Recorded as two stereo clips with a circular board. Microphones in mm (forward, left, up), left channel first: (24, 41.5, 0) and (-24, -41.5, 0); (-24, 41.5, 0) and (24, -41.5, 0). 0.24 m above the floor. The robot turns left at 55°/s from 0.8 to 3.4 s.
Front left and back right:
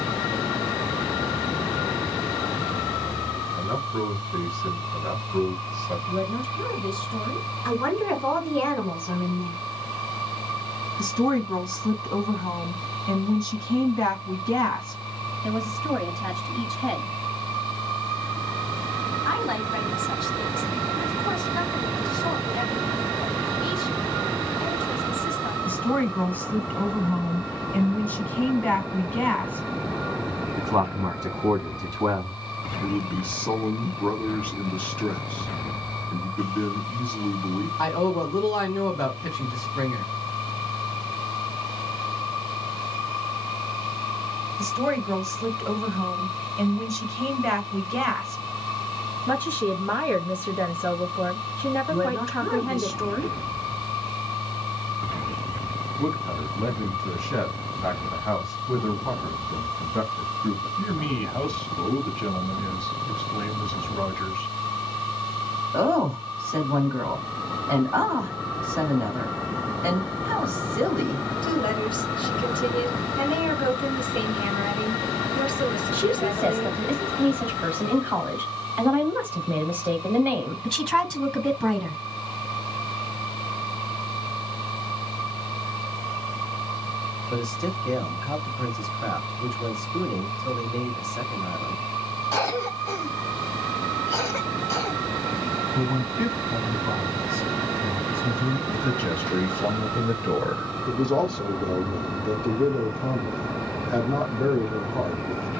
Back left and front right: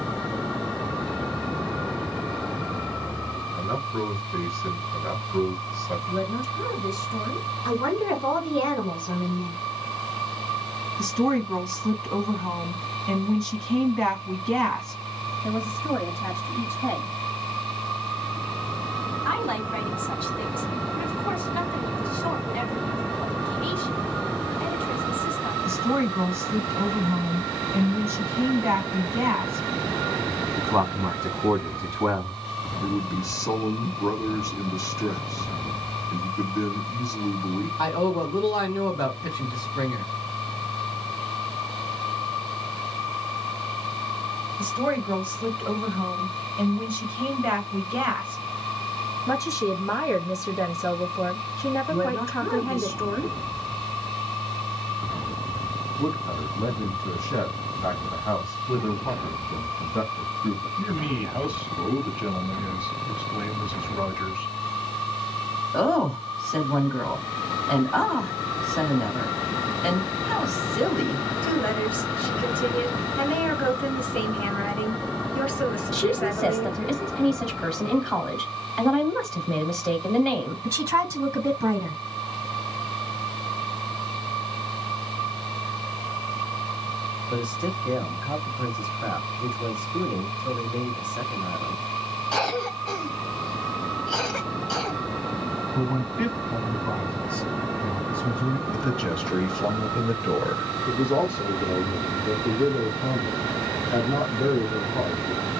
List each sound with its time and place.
3.5 s a man speaking: 130° right, 1.1 m
6.1 s a woman speaking: 75° left, 2 m
7.7 s a woman speaking: 120° left, 2 m
11.0 s a woman speaking: 40° left, 2 m
15.4 s a woman speaking: 150° left, 1.2 m
19.2 s a woman speaking: 50° left, 2.5 m
25.6 s a woman speaking: 5° right, 1.5 m
30.6 s a man speaking: 115° right, 1.2 m
32.8 s a man speaking: 125° left, 1.5 m
37.8 s a man speaking: 100° left, 1.8 m
44.6 s a woman speaking: 20° right, 1.6 m
49.3 s a woman speaking: 110° left, 1.3 m
51.9 s a woman speaking: 155° left, 1.6 m
56.0 s a man speaking: 145° left, 1.7 m
60.8 s a man speaking: 5° right, 1.1 m
65.7 s a woman speaking: 160° right, 1.2 m
71.4 s a woman speaking: 55° left, 2 m
75.9 s a woman speaking: 160° right, 1.5 m
80.6 s a woman speaking: 20° right, 2.0 m
87.3 s a man speaking: 10° right, 1.0 m
92.3 s a cough: 50° left, 1.2 m
95.8 s a man speaking: 170° right, 1.5 m
98.7 s a man speaking: 60° left, 0.9 m
100.8 s a man speaking: 140° left, 1.0 m